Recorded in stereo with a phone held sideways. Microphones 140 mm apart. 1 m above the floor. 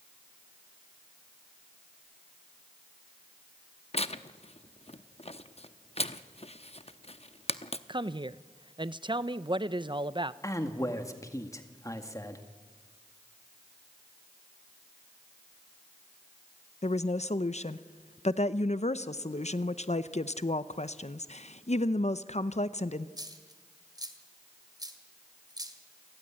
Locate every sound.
3.9 s tearing paper: 45° left (ahead or behind), 0.7 m
7.9 s a woman speaking: 35° right (ahead or behind), 0.6 m
10.4 s a man speaking: 25° left (ahead or behind), 1.9 m
16.8 s a woman speaking: 50° left (ahead or behind), 0.6 m
23.2 s a dropped coin: 30° right (ahead or behind), 2 m